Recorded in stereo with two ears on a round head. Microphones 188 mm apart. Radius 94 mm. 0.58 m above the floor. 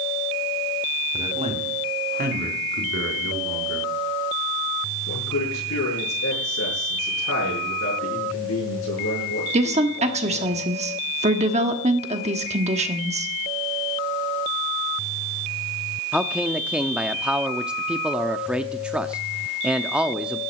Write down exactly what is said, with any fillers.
But at length Hendrik could bear it no longer. One could experience excess and satiety without the inconvenience of learning what... Do some exercises for development of these conditions. How came the king by a power which the people are afraid to trust, and always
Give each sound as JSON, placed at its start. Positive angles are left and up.
{"t": 1.1, "sound": "a man speaking", "side_deg": -25, "distance_m": 3.0}
{"t": 5.1, "sound": "a man speaking", "side_deg": 65, "distance_m": 7.0}
{"t": 9.5, "sound": "a woman speaking", "side_deg": -30, "distance_m": 1.2}
{"t": 16.1, "sound": "a man speaking", "side_deg": -5, "distance_m": 0.6}